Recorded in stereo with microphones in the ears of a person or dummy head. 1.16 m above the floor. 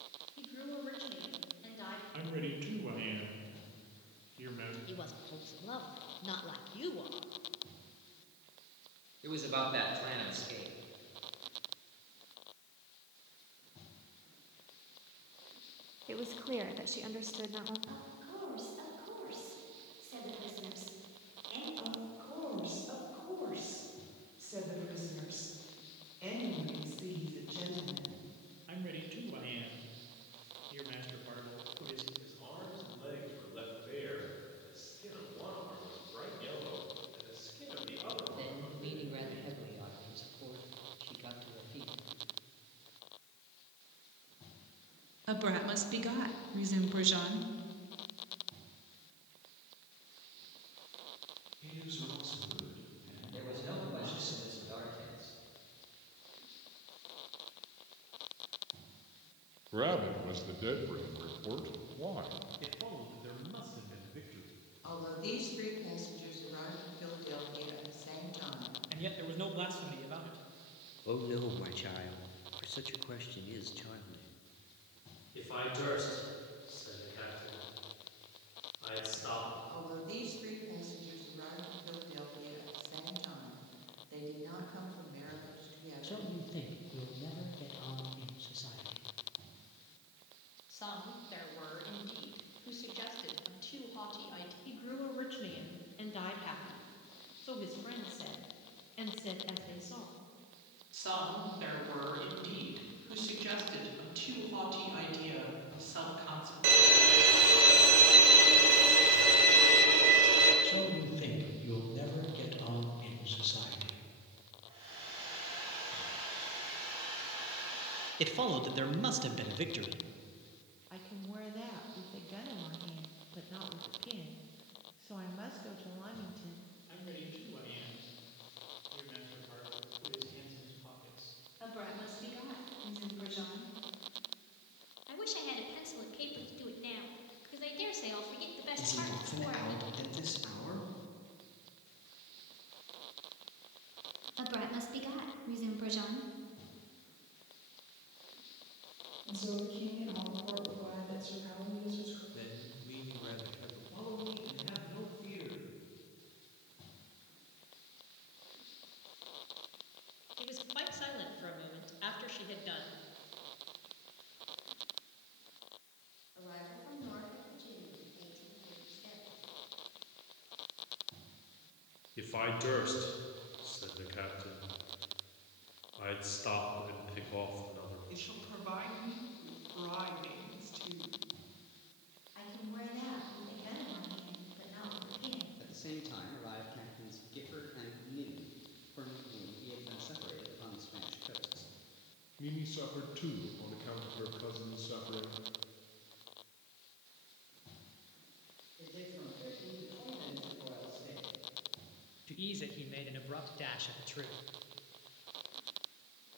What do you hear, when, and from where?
0.4 s a woman speaking: 45° left (ahead or behind), 2.0 m; by 2.0 s 15° left (ahead or behind), 2.5 m
2.1 s a man speaking: 50° right (ahead or behind), 1.3 m
4.9 s a woman speaking: 30° left (ahead or behind), 0.8 m
9.2 s a man speaking: 45° right (ahead or behind), 1.4 m
16.1 s a woman speaking: 10° right (ahead or behind), 0.5 m
17.9 s a woman speaking: 55° right (ahead or behind), 3 m
21.8 s a woman speaking: 15° right (ahead or behind), 4 m
28.7 s a man speaking: 45° right (ahead or behind), 1.2 m
32.2 s a man speaking: 5° right (ahead or behind), 3.5 m
38.4 s a man speaking: 30° right (ahead or behind), 1.3 m
45.3 s a woman speaking: 65° right (ahead or behind), 0.9 m
51.6 s a man speaking: 35° right (ahead or behind), 3.5 m
53.3 s a man speaking: 10° right (ahead or behind), 4.5 m
59.7 s a man speaking: 20° right (ahead or behind), 0.8 m
62.6 s a man speaking: 50° right (ahead or behind), 0.9 m
64.8 s a woman speaking: 80° left, 1.9 m
68.9 s a man speaking: 40° right (ahead or behind), 1.0 m
71.0 s a man speaking: 55° left (ahead or behind), 0.7 m
75.3 s a man speaking: 75° left (ahead or behind), 3.5 m
79.7 s a woman speaking: 60° right (ahead or behind), 1.8 m
86.0 s a man speaking: 20° left (ahead or behind), 0.8 m
90.7 s a woman speaking: 20° left (ahead or behind), 1.4 m
94.7 s a woman speaking: 35° left (ahead or behind), 1.2 m
100.9 s a woman speaking: 65° right (ahead or behind), 3 m
106.6 s a violin: 70° right (ahead or behind), 1.1 m
110.6 s a man speaking: 35° left (ahead or behind), 1.9 m
114.7 s a hair dryer: 30° right (ahead or behind), 3 m
118.2 s a man speaking: 30° right (ahead or behind), 0.8 m
120.9 s a woman speaking: centre (ahead or behind), 0.8 m
126.9 s a man speaking: 15° left (ahead or behind), 3 m
131.6 s a woman speaking: 5° left (ahead or behind), 3 m
135.1 s a woman speaking: 75° left (ahead or behind), 1.3 m
138.8 s a man speaking: 65° left (ahead or behind), 1.4 m
144.4 s a woman speaking: 80° right, 0.9 m
149.2 s a woman speaking: 35° right (ahead or behind), 3.5 m
152.3 s a man speaking: 85° left, 1.0 m
153.9 s a man speaking: 50° left (ahead or behind), 1.8 m
160.4 s a woman speaking: 40° left (ahead or behind), 1.1 m
166.3 s a woman speaking: 85° left, 2 m
172.2 s a man speaking: 50° left (ahead or behind), 1.1 m
178.1 s a woman speaking: 80° right, 1.7 m
182.3 s a woman speaking: 55° left (ahead or behind), 2.5 m
185.6 s a man speaking: 20° left (ahead or behind), 0.8 m
192.4 s a man speaking: 50° left (ahead or behind), 0.8 m
198.8 s a man speaking: 20° right (ahead or behind), 4 m
202.3 s a man speaking: 45° left (ahead or behind), 0.7 m